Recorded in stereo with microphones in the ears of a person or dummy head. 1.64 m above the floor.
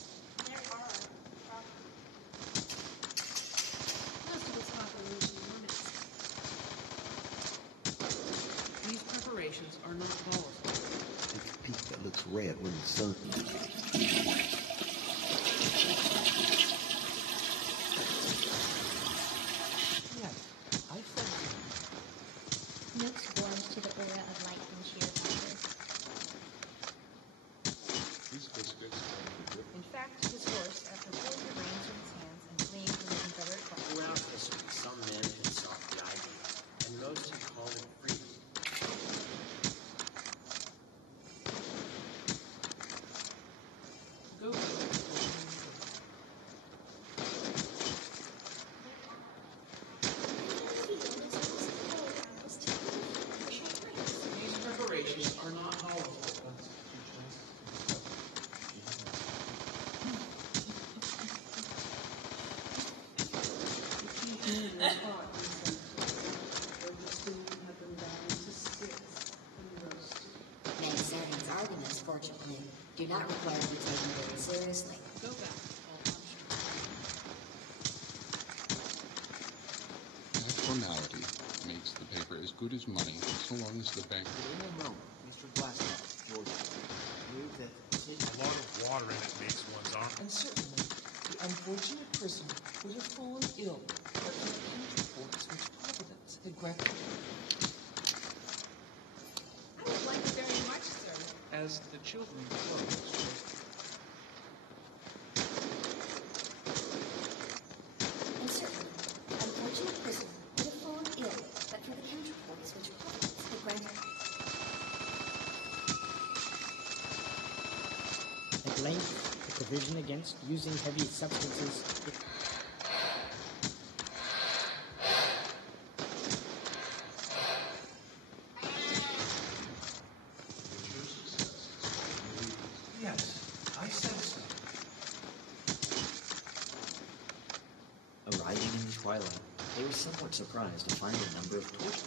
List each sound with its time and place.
0.4 s a woman speaking: 20° left (ahead or behind), 5 m
2.7 s tapping: 30° left (ahead or behind), 8 m
4.2 s a woman speaking: 70° left (ahead or behind), 2.5 m
8.8 s a woman speaking: 50° left (ahead or behind), 1.7 m
11.3 s a man speaking: 15° left (ahead or behind), 1.4 m
13.2 s a toilet flushing: 45° right (ahead or behind), 1.2 m
20.1 s a man speaking: centre (ahead or behind), 1.1 m
22.9 s a woman speaking: 55° right (ahead or behind), 1.0 m
28.3 s a man speaking: 25° left (ahead or behind), 1.5 m
29.7 s a woman speaking: 15° left (ahead or behind), 1.9 m
33.9 s a man speaking: 80° left, 4 m
38.6 s a camera shutter: 5° left (ahead or behind), 4 m
44.3 s a woman speaking: 75° left (ahead or behind), 3.5 m
48.8 s a woman speaking: 85° left, 4.5 m
50.4 s a woman speaking: 30° right (ahead or behind), 7.5 m
54.3 s a woman speaking: 15° right (ahead or behind), 9 m
56.4 s a man speaking: 25° right (ahead or behind), 3.5 m
60.0 s a giggle: 35° right (ahead or behind), 2.5 m
64.0 s a woman speaking: 30° left (ahead or behind), 3.5 m
70.8 s a woman speaking: 65° left (ahead or behind), 4.5 m
75.1 s a woman speaking: 50° right (ahead or behind), 2.5 m
80.4 s a man speaking: 30° left (ahead or behind), 0.7 m
84.4 s a man speaking: 15° left (ahead or behind), 1.8 m
88.3 s a man speaking: 55° left (ahead or behind), 0.9 m
90.2 s a woman speaking: 20° left (ahead or behind), 1.8 m
96.8 s a crack: 20° right (ahead or behind), 0.8 m
99.8 s a woman speaking: 65° left (ahead or behind), 1.5 m
101.5 s a man speaking: 55° right (ahead or behind), 1.5 m
108.4 s a woman speaking: 20° right (ahead or behind), 4.5 m
114.0 s a violin: 25° left (ahead or behind), 0.8 m
118.6 s a man speaking: 20° left (ahead or behind), 0.5 m
122.2 s breathing: 40° left (ahead or behind), 5.5 m
128.6 s a cat meowing: 20° left (ahead or behind), 2 m
130.6 s a man speaking: 30° left (ahead or behind), 8 m
132.9 s a man speaking: 5° right (ahead or behind), 9 m
138.3 s a man speaking: 55° left (ahead or behind), 2 m